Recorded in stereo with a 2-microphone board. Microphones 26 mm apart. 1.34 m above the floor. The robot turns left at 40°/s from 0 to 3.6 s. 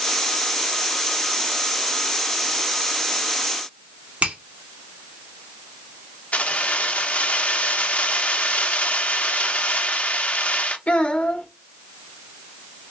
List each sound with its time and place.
4.2 s a finger snap: 65° right (ahead or behind), 2 m
6.3 s keys jangling: 80° left, 1.0 m
10.9 s a child speaking: 70° left (ahead or behind), 1.1 m